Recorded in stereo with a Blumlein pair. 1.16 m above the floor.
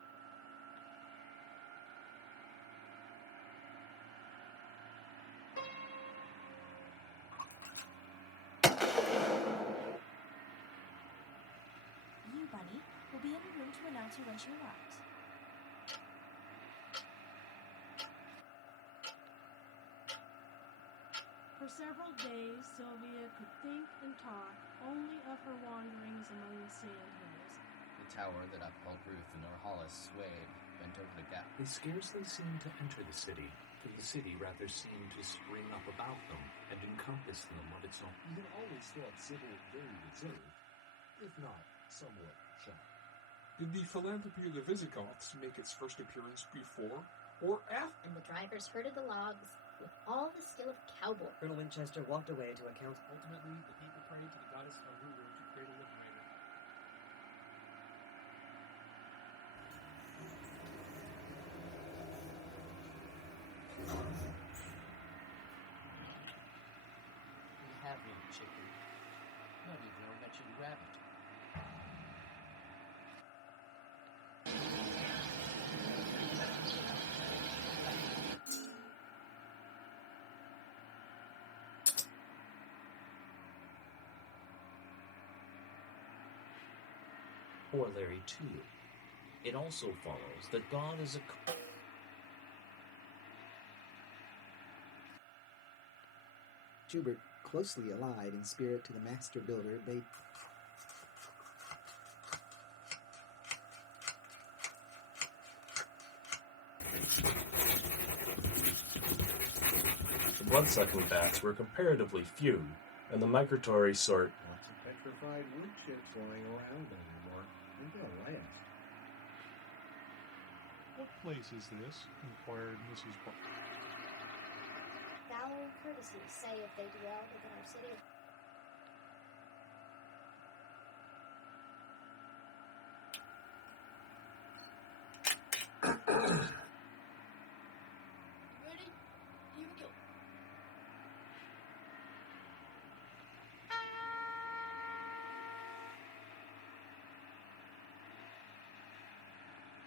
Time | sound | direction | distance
5.6 | a piano | 55° left | 0.8 m
7.3 | a splash | 70° left | 0.6 m
8.6 | a gunshot | 10° left | 0.6 m
12.2 | a woman speaking | 25° left | 0.8 m
15.9 | ticking | 60° left | 1.2 m
21.6 | a woman speaking | 20° left | 0.9 m
28.0 | a man speaking | 35° left | 0.9 m
31.6 | a man speaking | 55° left | 0.8 m
38.2 | a man speaking | 55° left | 1.0 m
43.6 | a man speaking | 50° left | 1.2 m
48.0 | a woman speaking | 60° left | 1.0 m
51.4 | a man speaking | 45° left | 0.8 m
53.1 | a man speaking | 45° left | 1.2 m
59.5 | a sliding door | 50° left | 1.1 m
65.8 | a drawer | 70° left | 0.9 m
67.6 | a woman speaking | 40° left | 1.1 m
71.5 | an explosion | 45° left | 1.2 m
74.5 | a bird | 50° right | 0.6 m
78.5 | a clunk | 70° left | 1.2 m
81.9 | scissors | 50° left | 0.6 m
87.7 | a man speaking | 40° left | 0.8 m
91.5 | a snare drum | 65° right | 0.6 m
96.9 | a man speaking | 40° left | 0.6 m
100.1 | scissors | 45° left | 1.0 m
106.8 | writing | 65° left | 0.8 m
110.4 | a man speaking | 35° left | 0.7 m
114.4 | a man speaking | 60° left | 1.1 m
121.0 | a man speaking | straight ahead | 0.6 m
123.4 | boiling | 65° left | 0.8 m
125.3 | a woman speaking | 45° left | 1.1 m
133.1 | a camera shutter | 45° left | 1.3 m
135.8 | throat clearing | 60° left | 1.0 m
138.5 | a child speaking | 40° left | 1.1 m
143.4 | a trumpet | 25° left | 0.8 m